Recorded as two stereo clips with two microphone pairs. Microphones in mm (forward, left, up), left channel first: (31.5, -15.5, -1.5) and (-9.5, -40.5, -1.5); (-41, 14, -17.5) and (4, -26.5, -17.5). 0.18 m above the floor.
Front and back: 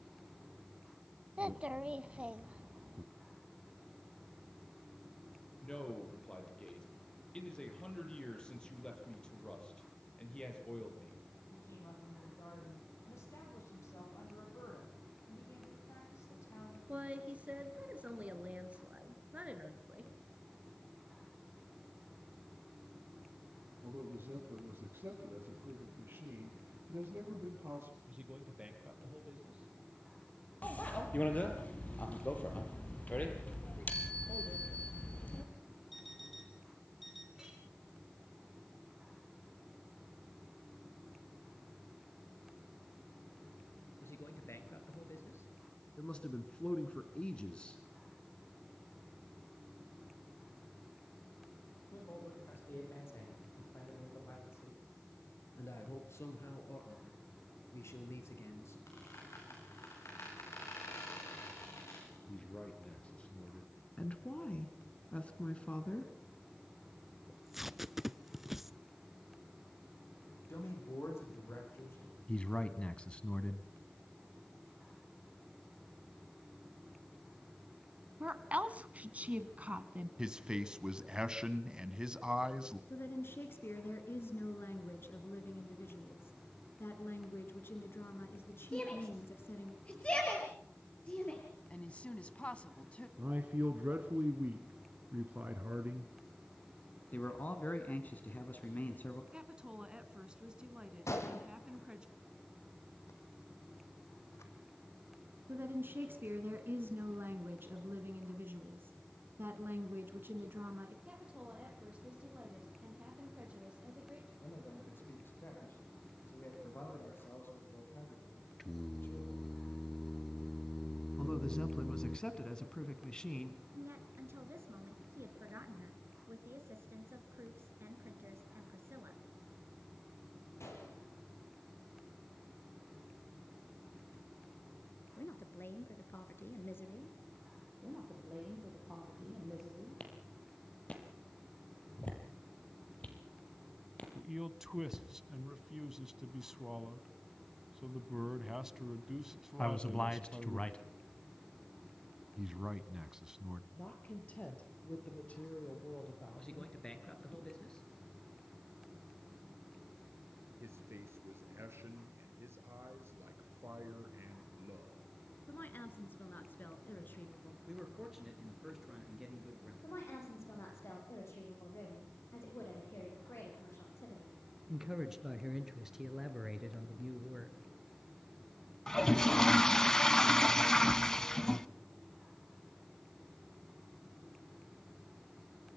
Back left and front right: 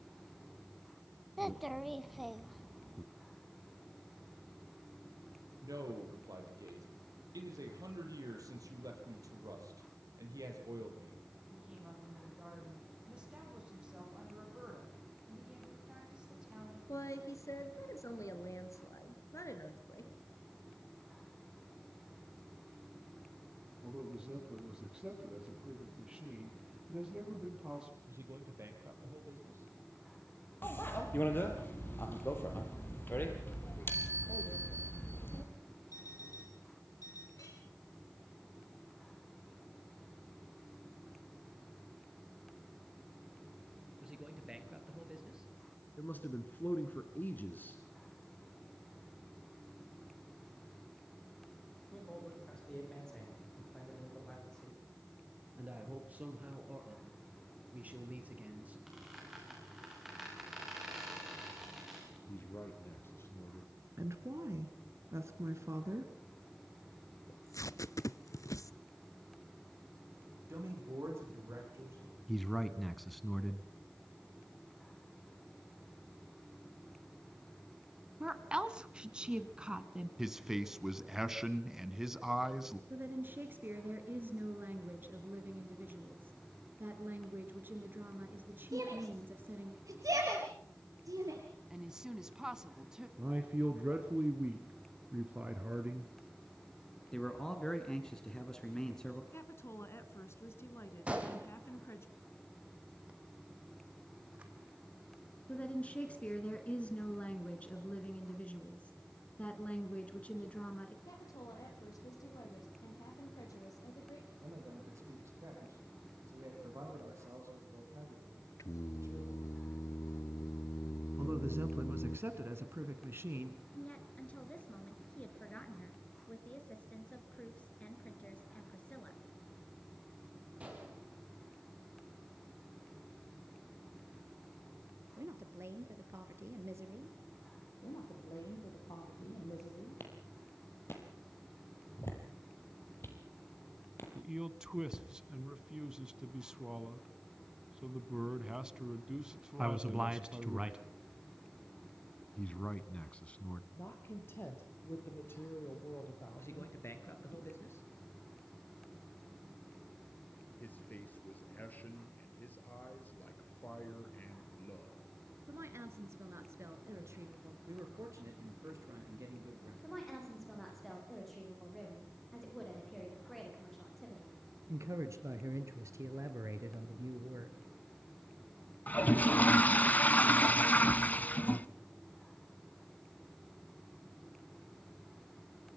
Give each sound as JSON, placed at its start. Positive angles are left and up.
{"t": 1.4, "sound": "a child speaking", "azimuth_deg": -135, "distance_m": 0.6}
{"t": 5.6, "sound": "a man speaking", "azimuth_deg": -40, "distance_m": 5.5}
{"t": 11.5, "sound": "a woman speaking", "azimuth_deg": 30, "distance_m": 8.0}
{"t": 16.9, "sound": "a woman speaking", "azimuth_deg": 155, "distance_m": 3.0}
{"t": 23.8, "sound": "a man speaking", "azimuth_deg": -120, "distance_m": 6.0}
{"t": 28.1, "sound": "a man speaking", "azimuth_deg": -85, "distance_m": 5.0}
{"t": 30.6, "sound": "a bicycle bell", "azimuth_deg": 85, "distance_m": 4.0}
{"t": 35.9, "sound": "an alarm clock", "azimuth_deg": 120, "distance_m": 3.0}
{"t": 37.4, "sound": "a clink", "azimuth_deg": 130, "distance_m": 9.5}
{"t": 44.0, "sound": "a man speaking", "azimuth_deg": 35, "distance_m": 3.0}
{"t": 46.0, "sound": "a man speaking", "azimuth_deg": 90, "distance_m": 1.8}
{"t": 51.9, "sound": "a man speaking", "azimuth_deg": 60, "distance_m": 9.5}
{"t": 55.6, "sound": "a man speaking", "azimuth_deg": 20, "distance_m": 4.5}
{"t": 58.9, "sound": "a squeak", "azimuth_deg": 40, "distance_m": 9.5}
{"t": 62.3, "sound": "a man speaking", "azimuth_deg": 95, "distance_m": 4.0}
{"t": 64.0, "sound": "a woman speaking", "azimuth_deg": -30, "distance_m": 2.0}
{"t": 67.3, "sound": "tape being pulled", "azimuth_deg": 125, "distance_m": 0.6}
{"t": 70.5, "sound": "a man speaking", "azimuth_deg": 5, "distance_m": 10.0}
{"t": 72.3, "sound": "a man speaking", "azimuth_deg": 55, "distance_m": 1.3}
{"t": 78.2, "sound": "a woman speaking", "azimuth_deg": -110, "distance_m": 1.5}
{"t": 80.2, "sound": "a man speaking", "azimuth_deg": -115, "distance_m": 1.4}
{"t": 82.9, "sound": "a woman speaking", "azimuth_deg": 5, "distance_m": 2.5}
{"t": 88.7, "sound": "a shout", "azimuth_deg": -35, "distance_m": 4.0}
{"t": 91.7, "sound": "a woman speaking", "azimuth_deg": 25, "distance_m": 1.1}
{"t": 93.2, "sound": "a man speaking", "azimuth_deg": -105, "distance_m": 1.9}
{"t": 97.1, "sound": "a man speaking", "azimuth_deg": 65, "distance_m": 1.8}
{"t": 99.3, "sound": "a woman speaking", "azimuth_deg": 150, "distance_m": 2.0}
{"t": 101.1, "sound": "a gunshot", "azimuth_deg": 25, "distance_m": 2.5}
{"t": 105.5, "sound": "a woman speaking", "azimuth_deg": -160, "distance_m": 1.7}
{"t": 111.0, "sound": "a woman speaking", "azimuth_deg": 145, "distance_m": 5.5}
{"t": 114.4, "sound": "a man speaking", "azimuth_deg": -10, "distance_m": 6.5}
{"t": 118.6, "sound": "singing", "azimuth_deg": 120, "distance_m": 0.8}
{"t": 121.2, "sound": "a man speaking", "azimuth_deg": -35, "distance_m": 1.9}
{"t": 123.7, "sound": "a woman speaking", "azimuth_deg": -160, "distance_m": 3.0}
{"t": 130.6, "sound": "a gunshot", "azimuth_deg": 25, "distance_m": 5.0}
{"t": 135.2, "sound": "a woman speaking", "azimuth_deg": -5, "distance_m": 2.5}
{"t": 137.8, "sound": "a woman speaking", "azimuth_deg": 125, "distance_m": 5.5}
{"t": 140.0, "sound": "a clap", "azimuth_deg": 90, "distance_m": 4.0}
{"t": 144.2, "sound": "a man speaking", "azimuth_deg": -95, "distance_m": 1.0}
{"t": 149.6, "sound": "a man speaking", "azimuth_deg": 5, "distance_m": 1.2}
{"t": 152.4, "sound": "a man speaking", "azimuth_deg": 160, "distance_m": 1.0}
{"t": 153.7, "sound": "a woman speaking", "azimuth_deg": 90, "distance_m": 4.5}
{"t": 156.4, "sound": "a man speaking", "azimuth_deg": 100, "distance_m": 3.0}
{"t": 160.6, "sound": "a man speaking", "azimuth_deg": -165, "distance_m": 3.0}
{"t": 165.5, "sound": "a woman speaking", "azimuth_deg": -10, "distance_m": 2.5}
{"t": 167.7, "sound": "a man speaking", "azimuth_deg": -70, "distance_m": 3.0}
{"t": 169.8, "sound": "a woman speaking", "azimuth_deg": 50, "distance_m": 8.5}
{"t": 174.7, "sound": "a man speaking", "azimuth_deg": -70, "distance_m": 2.5}
{"t": 178.9, "sound": "a toilet flushing", "azimuth_deg": 100, "distance_m": 0.7}